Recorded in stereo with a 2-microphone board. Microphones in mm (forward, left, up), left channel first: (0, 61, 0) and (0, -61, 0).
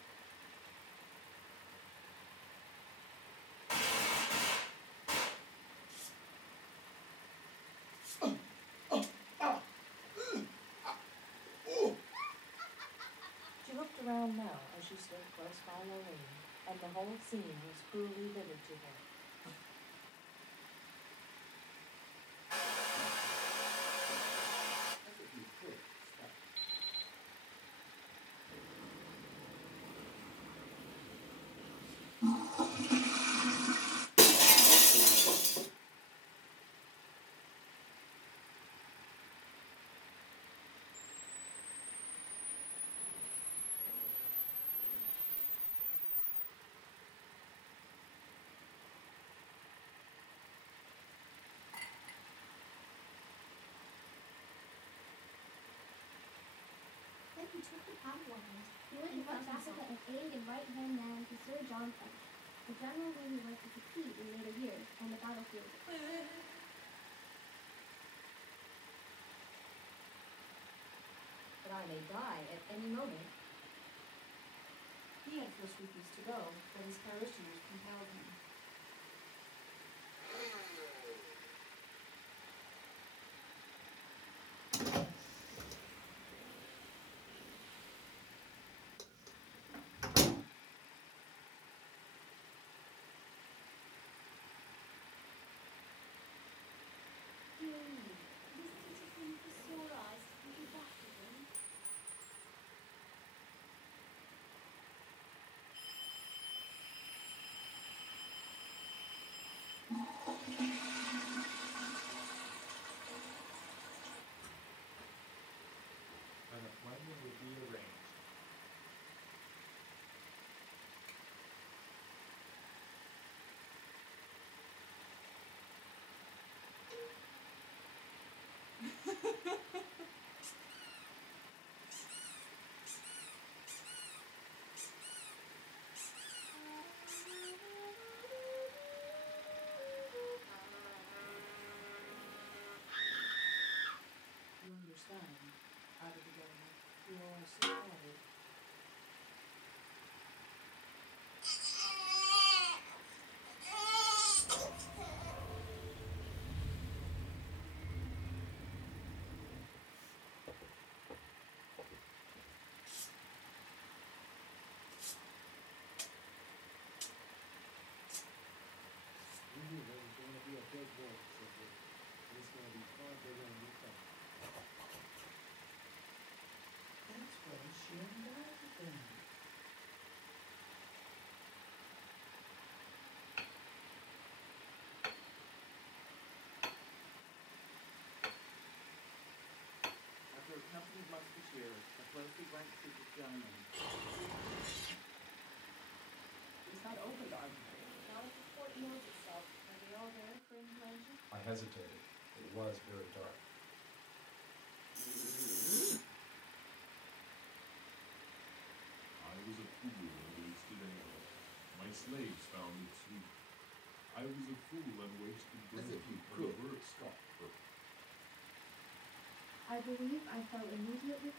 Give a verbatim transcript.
She looked around now as she stood close by Lorraine, and the whole scene was cruelly vivid to her. That's what you could expect. He took the outliners. He went to West Africa and aid and right-hand man to Sir John French, the general whom he was to succeed in later years on the battlefield. But I may die at any moment. He had first refused to go, but his parishioners compelled him. An appointment will be arranged. You understand, added the governor, you are supported. We knew there was going to be a big war, said Dick. It's going to be far bigger than we thought. That's why she invited them. After a company of musketeers, a closely ranked troop of gentlemen. It's not over, argument. Now that the fort knows itself, are they all there for information? I hesitated. It was very dark. I was a fool and wasted air. My slaves found it sweet. I was a fool and wasted breath. As if you could stop her. I believe I fell immediately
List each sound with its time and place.
3.7 s a gunshot: 65° left (ahead or behind), 1.6 m
5.9 s tearing paper: 55° left (ahead or behind), 1.8 m
8.2 s a shout: 10° right (ahead or behind), 0.7 m
12.1 s a giggle: 25° left (ahead or behind), 0.9 m
13.6 s a woman speaking: 20° left (ahead or behind), 1.2 m
19.4 s a snare drum: 70° left (ahead or behind), 1.0 m
22.5 s a hair dryer: 30° left (ahead or behind), 1.2 m
25.1 s a man speaking: 50° left (ahead or behind), 1.6 m
26.6 s an alarm clock: 80° left, 1.2 m
28.5 s writing: 40° right (ahead or behind), 0.6 m
32.2 s a toilet flushing: 30° right (ahead or behind), 0.6 m
34.2 s breaking glass: 60° left (ahead or behind), 0.7 m
40.9 s a camera shutter: 30° left (ahead or behind), 1.2 m
51.7 s a clink: 35° left (ahead or behind), 1.1 m
57.4 s a woman speaking: 5° right (ahead or behind), 1.3 m
58.9 s a woman speaking: 15° left (ahead or behind), 1.2 m
65.9 s singing: 25° right (ahead or behind), 1.0 m
71.6 s a woman speaking: 10° left (ahead or behind), 1.2 m
75.2 s a woman speaking: 40° left (ahead or behind), 1.4 m
80.2 s a blender: 30° left (ahead or behind), 0.9 m
84.7 s a door slam: 30° right (ahead or behind), 0.6 m
97.6 s a woman speaking: 50° left (ahead or behind), 1.5 m
101.5 s a clink: 30° right (ahead or behind), 0.6 m
105.7 s a phone ringing: 45° left (ahead or behind), 0.9 m
109.9 s a toilet flushing: 5° left (ahead or behind), 0.8 m
114.3 s a cupboard door: 30° left (ahead or behind), 1.1 m
116.5 s a man speaking: 25° right (ahead or behind), 1.4 m
121.1 s a finger snap: 55° left (ahead or behind), 1.5 m
126.9 s a cowbell: 60° left (ahead or behind), 1.9 m
128.8 s laughter: centre (ahead or behind), 0.8 m
130.4 s a squeak: 85° left, 1.1 m
136.5 s a flute: 65° left (ahead or behind), 0.8 m
140.5 s a trumpet: 45° left (ahead or behind), 1.0 m
142.9 s a scream: 45° left (ahead or behind), 1.5 m
144.6 s a woman speaking: 30° left (ahead or behind), 0.9 m
147.6 s a snare drum: centre (ahead or behind), 1.3 m
151.4 s a baby crying: 70° left (ahead or behind), 1.7 m
154.4 s a dog barking: 85° left, 1.5 m
159.7 s footsteps: 15° left (ahead or behind), 0.9 m; by 162.6 s 70° left (ahead or behind), 1.5 m
162.9 s tearing paper: 75° left (ahead or behind), 1.2 m
169.5 s a man speaking: 20° left (ahead or behind), 0.9 m
174.4 s a zipper: 45° left (ahead or behind), 1.6 m
177.1 s a woman speaking: 25° left (ahead or behind), 1.6 m
183.4 s hammering: 25° right (ahead or behind), 0.6 m
190.3 s a woman speaking: 10° left (ahead or behind), 0.7 m
193.7 s a whoosh: 45° left (ahead or behind), 1.9 m
196.7 s a man speaking: 5° left (ahead or behind), 1.1 m
198.0 s a woman speaking: 50° left (ahead or behind), 1.8 m
199.7 s a woman speaking: 15° right (ahead or behind), 1.1 m
201.3 s a man speaking: 25° left (ahead or behind), 1.2 m
204.9 s a zipper: 60° left (ahead or behind), 0.7 m
209.2 s a man speaking: centre (ahead or behind), 1.2 m
215.8 s a man speaking: 40° left (ahead or behind), 1.1 m
219.7 s a woman speaking: 20° left (ahead or behind), 1.1 m